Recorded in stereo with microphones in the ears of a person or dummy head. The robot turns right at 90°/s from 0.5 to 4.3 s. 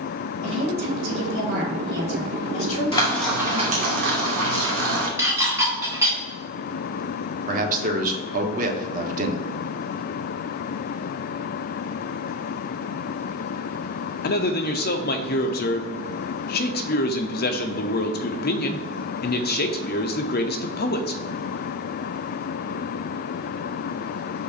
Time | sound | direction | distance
0.4 | a woman speaking | 160° right | 1.8 m
2.9 | frying | 145° left | 1.1 m
5.2 | dishes clattering | 15° right (ahead or behind) | 1.3 m
7.5 | a man speaking | 45° right (ahead or behind) | 0.8 m
14.2 | a man speaking | 50° left (ahead or behind) | 0.5 m